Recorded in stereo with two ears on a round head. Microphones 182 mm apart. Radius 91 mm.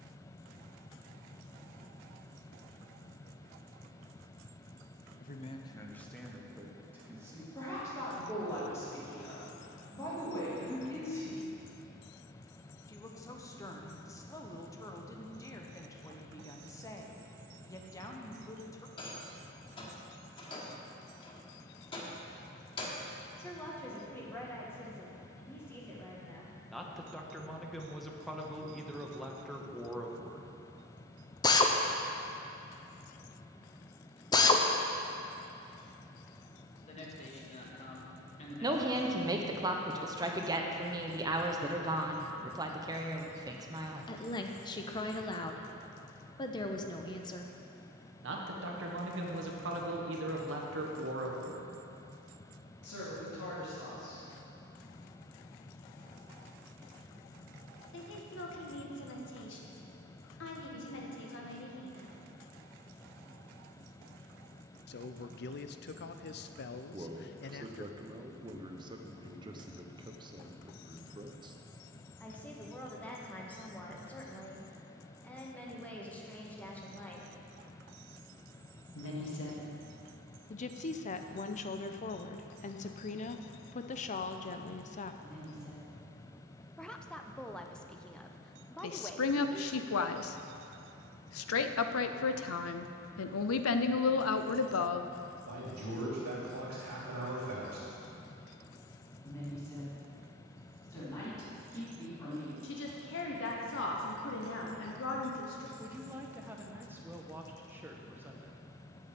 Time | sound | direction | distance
5.2 | a man speaking | 45° left (ahead or behind) | 0.7 m
7.5 | a woman speaking | 15° left (ahead or behind) | 3.5 m
12.9 | a woman speaking | 15° left (ahead or behind) | 1.1 m
19.0 | a rattle | 25° left (ahead or behind) | 1.4 m
23.4 | a woman speaking | 10° left (ahead or behind) | 1.5 m
26.7 | a man speaking | centre (ahead or behind) | 1.1 m
31.4 | a drill | 20° left (ahead or behind) | 0.7 m
36.8 | a man speaking | 35° left (ahead or behind) | 2.0 m
38.6 | a woman speaking | 20° right (ahead or behind) | 0.8 m
44.1 | a woman speaking | 20° left (ahead or behind) | 0.7 m
48.2 | a man speaking | 65° right (ahead or behind) | 1.6 m
52.8 | a woman speaking | 85° left | 3.5 m
57.9 | a woman speaking | 65° left (ahead or behind) | 1.8 m
64.9 | a man speaking | 55° left (ahead or behind) | 0.6 m
66.9 | a man speaking | 20° right (ahead or behind) | 0.9 m
72.2 | a woman speaking | 5° left (ahead or behind) | 1.6 m
79.0 | a woman speaking | 65° left (ahead or behind) | 2 m
80.5 | a woman speaking | 35° left (ahead or behind) | 0.6 m
85.2 | a woman speaking | 10° left (ahead or behind) | 3 m
86.8 | a woman speaking | 5° left (ahead or behind) | 0.6 m
88.8 | a woman speaking | 75° left (ahead or behind) | 0.7 m
95.5 | a man speaking | 85° right | 3.5 m
99.2 | a woman speaking | 20° left (ahead or behind) | 4 m
102.6 | a woman speaking | 60° left (ahead or behind) | 1.1 m
105.8 | a woman speaking | 10° right (ahead or behind) | 0.9 m